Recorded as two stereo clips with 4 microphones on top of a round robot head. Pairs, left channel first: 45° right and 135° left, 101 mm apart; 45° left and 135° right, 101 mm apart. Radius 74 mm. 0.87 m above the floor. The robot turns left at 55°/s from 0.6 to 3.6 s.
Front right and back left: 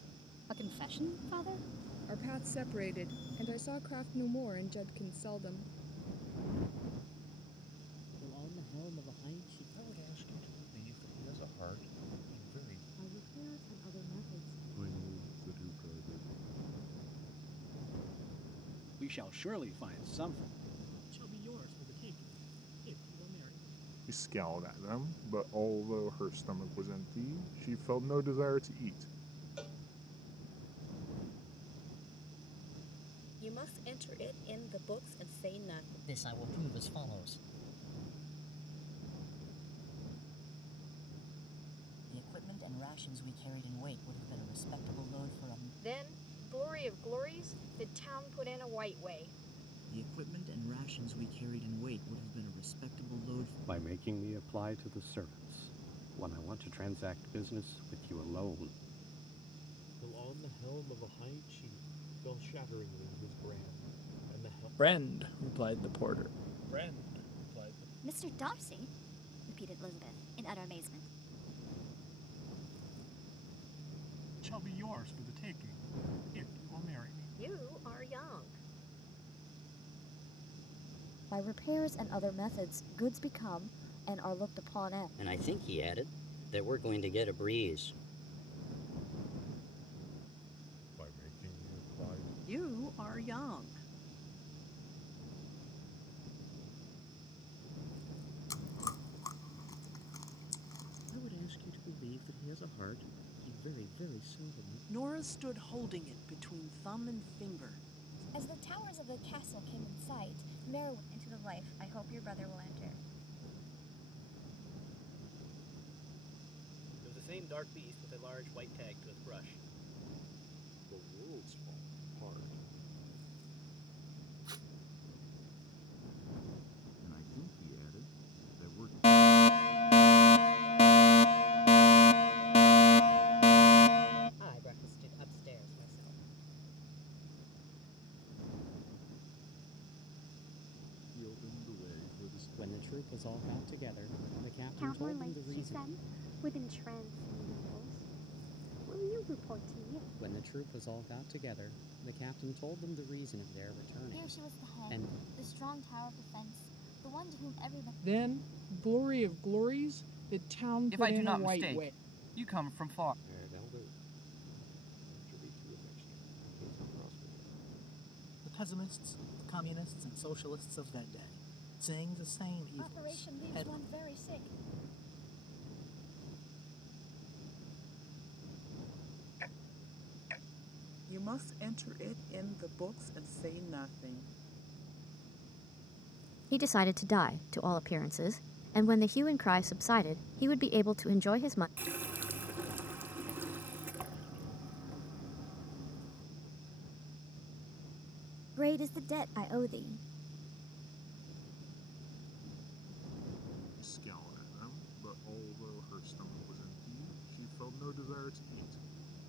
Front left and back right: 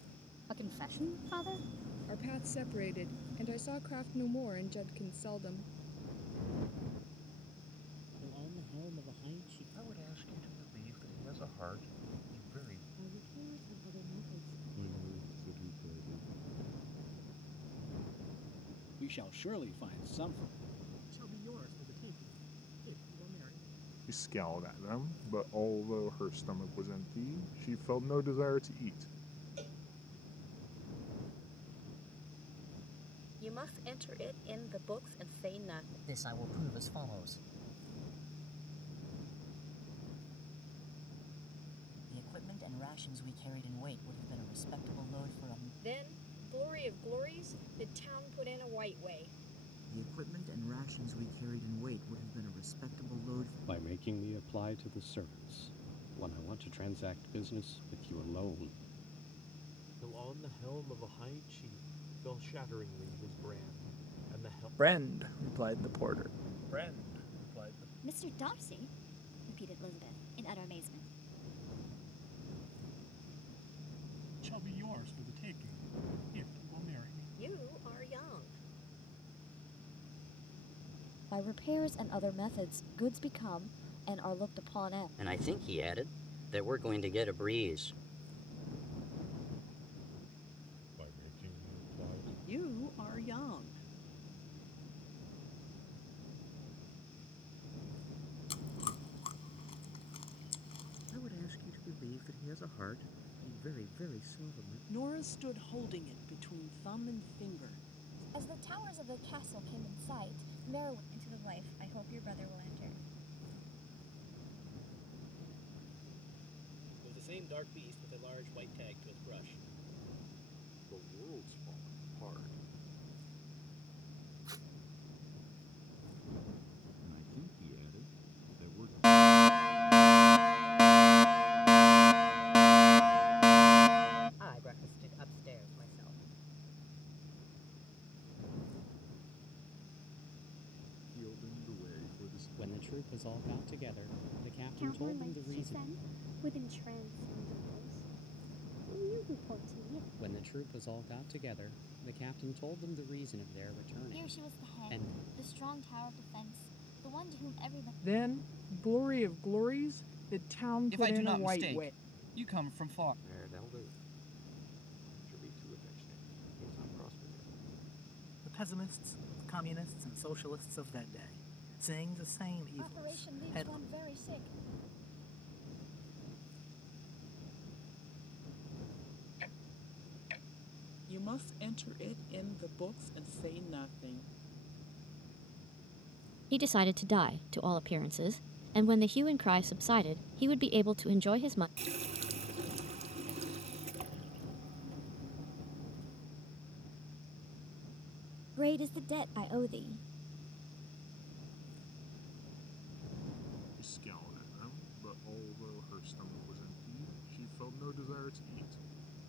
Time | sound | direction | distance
0.5 | a woman speaking | straight behind | ?
2.1 | a woman speaking | 85° left | ?
8.2 | a man speaking | 100° right | ?
9.8 | a man speaking | 55° right | ?
13.0 | a woman speaking | 110° right | ?
14.8 | a man speaking | 160° right | ?
19.0 | a man speaking | 50° left | ?
21.1 | a woman speaking | 170° left | ?
24.1 | a man speaking | 90° left | ?
29.6 | a cowbell | 145° right | ?
33.4 | a woman speaking | 55° right | ?
36.1 | a man speaking | 75° right | ?
42.1 | a man speaking | straight ahead | ?
45.8 | a woman speaking | 145° right | ?
49.9 | a man speaking | 165° left | ?
53.7 | a man speaking | 60° left | ?
60.0 | a man speaking | 40° right | ?
64.8 | a man speaking | 80° right | ?
66.7 | a man speaking | 155° left | ?
68.0 | a woman speaking | 45° left | ?
74.4 | a woman speaking | 140° right | ?
77.4 | a woman speaking | 30° left | ?
81.3 | a woman speaking | 5° left | ?
85.2 | a man speaking | 50° right | ?
91.0 | a man speaking | 110° right | ?
92.5 | a woman speaking | 40° left | ?
98.5 | chewing | 10° left | ?
101.1 | a man speaking | 20° right | ?
104.9 | a woman speaking | 45° left | ?
108.3 | a woman speaking | 85° right | ?
111.1 | a woman speaking | 145° right | ?
117.0 | a man speaking | 150° right | ?
120.9 | a man speaking | 120° left | ?
124.5 | tape being pulled | 175° left | ?
127.0 | a man speaking | 105° right | ?
129.0 | a fire alarm | 50° right | ?
134.4 | a man speaking | 30° right | ?
141.1 | a man speaking | 5° right | ?
142.6 | a man speaking | 5° left | ?
144.8 | a woman speaking | 145° right | ?
150.2 | a man speaking | 5° left | ?
154.1 | a woman speaking | 5° left | ?
158.0 | a woman speaking | 115° left | ?
160.9 | a man speaking | 150° right | ?
163.2 | a man speaking | 130° left | ?
168.4 | a man speaking | 20° right | ?
172.8 | a woman speaking | 90° right | ?
179.4 | ticking | 20° left | ?
181.1 | a woman speaking | 70° left | ?
186.5 | a woman speaking | 110° right | ?
191.8 | a running tap | 155° right | ?
198.6 | a woman speaking | 170° right | ?
203.8 | a man speaking | 5° left | ?